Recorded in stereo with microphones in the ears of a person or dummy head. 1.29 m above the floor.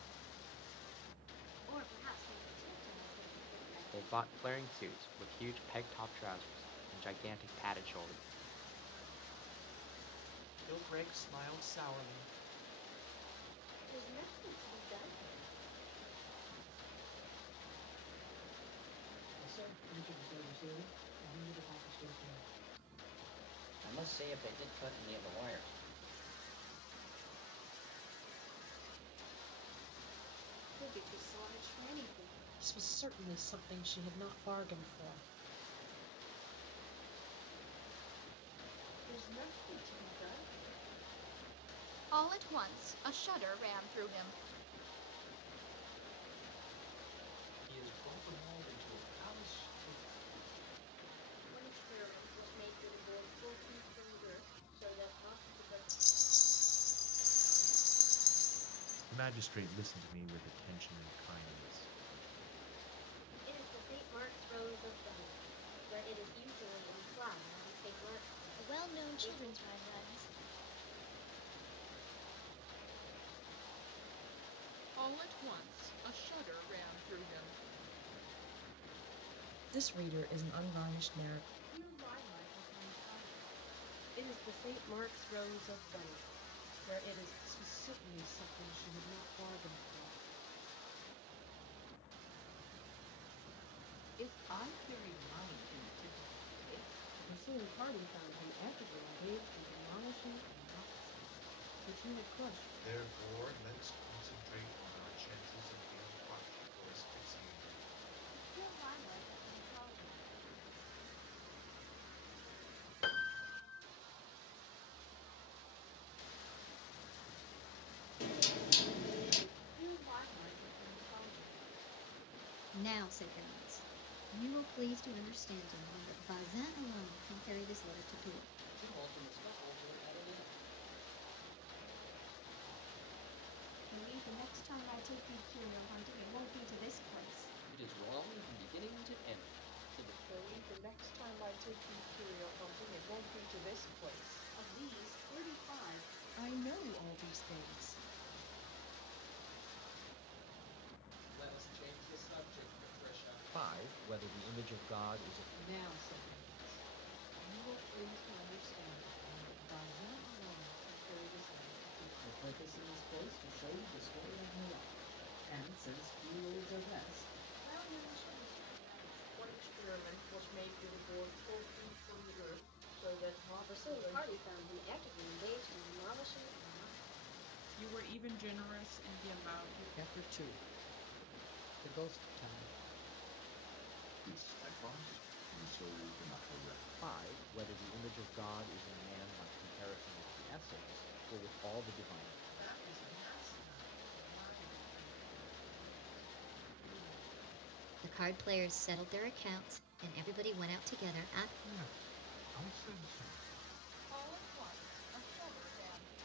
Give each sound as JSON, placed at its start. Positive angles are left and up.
{"t": 1.7, "sound": "a woman speaking", "side_deg": 65, "distance_m": 2.5}
{"t": 3.9, "sound": "a man speaking", "side_deg": 5, "distance_m": 0.6}
{"t": 10.7, "sound": "a man speaking", "side_deg": 85, "distance_m": 1.7}
{"t": 13.9, "sound": "a woman speaking", "side_deg": 10, "distance_m": 5.5}
{"t": 19.4, "sound": "a man speaking", "side_deg": 5, "distance_m": 3.0}
{"t": 23.8, "sound": "a man speaking", "side_deg": -15, "distance_m": 2.5}
{"t": 30.8, "sound": "a woman speaking", "side_deg": -30, "distance_m": 4.5}
{"t": 32.6, "sound": "a woman speaking", "side_deg": -30, "distance_m": 1.3}
{"t": 39.1, "sound": "a woman speaking", "side_deg": 30, "distance_m": 6.0}
{"t": 42.1, "sound": "a woman speaking", "side_deg": -85, "distance_m": 0.5}
{"t": 47.7, "sound": "a man speaking", "side_deg": 80, "distance_m": 2.5}
{"t": 51.5, "sound": "a woman speaking", "side_deg": 65, "distance_m": 4.0}
{"t": 55.9, "sound": "a rattle", "side_deg": 60, "distance_m": 2.0}
{"t": 59.1, "sound": "a man speaking", "side_deg": -65, "distance_m": 0.5}
{"t": 63.5, "sound": "a woman speaking", "side_deg": 10, "distance_m": 4.0}
{"t": 68.6, "sound": "a woman speaking", "side_deg": 25, "distance_m": 0.6}
{"t": 75.0, "sound": "a woman speaking", "side_deg": -50, "distance_m": 0.6}
{"t": 79.7, "sound": "a woman speaking", "side_deg": -55, "distance_m": 0.7}
{"t": 81.5, "sound": "a woman speaking", "side_deg": -15, "distance_m": 3.0}
{"t": 84.2, "sound": "a woman speaking", "side_deg": 20, "distance_m": 1.4}
{"t": 87.4, "sound": "a woman speaking", "side_deg": 15, "distance_m": 1.3}
{"t": 94.2, "sound": "a woman speaking", "side_deg": 15, "distance_m": 2.5}
{"t": 97.2, "sound": "a woman speaking", "side_deg": 85, "distance_m": 1.0}
{"t": 102.8, "sound": "a man speaking", "side_deg": 60, "distance_m": 4.5}
{"t": 108.3, "sound": "a woman speaking", "side_deg": 25, "distance_m": 6.0}
{"t": 113.0, "sound": "a piano", "side_deg": 80, "distance_m": 0.6}
{"t": 118.2, "sound": "knocking", "side_deg": 50, "distance_m": 2.0}
{"t": 119.5, "sound": "a woman speaking", "side_deg": 75, "distance_m": 5.5}
{"t": 122.7, "sound": "a woman speaking", "side_deg": 55, "distance_m": 1.6}
{"t": 128.7, "sound": "a man speaking", "side_deg": 35, "distance_m": 4.5}
{"t": 133.9, "sound": "a woman speaking", "side_deg": 75, "distance_m": 3.5}
{"t": 137.7, "sound": "a man speaking", "side_deg": 70, "distance_m": 1.7}
{"t": 140.3, "sound": "a woman speaking", "side_deg": -15, "distance_m": 1.9}
{"t": 144.6, "sound": "a woman speaking", "side_deg": 15, "distance_m": 4.0}
{"t": 146.4, "sound": "a woman speaking", "side_deg": 50, "distance_m": 0.7}
{"t": 151.3, "sound": "a woman speaking", "side_deg": 55, "distance_m": 4.0}
{"t": 153.5, "sound": "a man speaking", "side_deg": -30, "distance_m": 0.6}
{"t": 155.6, "sound": "a woman speaking", "side_deg": 20, "distance_m": 5.0}
{"t": 162.2, "sound": "a man speaking", "side_deg": 35, "distance_m": 2.5}
{"t": 167.5, "sound": "a woman speaking", "side_deg": 70, "distance_m": 4.0}
{"t": 169.4, "sound": "a woman speaking", "side_deg": 40, "distance_m": 6.0}
{"t": 173.6, "sound": "a woman speaking", "side_deg": 25, "distance_m": 6.5}
{"t": 177.8, "sound": "a woman speaking", "side_deg": 85, "distance_m": 2.5}
{"t": 180.0, "sound": "a man speaking", "side_deg": 40, "distance_m": 0.7}
{"t": 184.2, "sound": "a man speaking", "side_deg": 10, "distance_m": 1.9}
{"t": 187.0, "sound": "a man speaking", "side_deg": 10, "distance_m": 0.5}
{"t": 192.5, "sound": "a woman speaking", "side_deg": 65, "distance_m": 5.5}
{"t": 198.0, "sound": "a woman speaking", "side_deg": -55, "distance_m": 0.6}
{"t": 201.6, "sound": "a man speaking", "side_deg": -5, "distance_m": 1.0}
{"t": 204.1, "sound": "a woman speaking", "side_deg": -20, "distance_m": 2.5}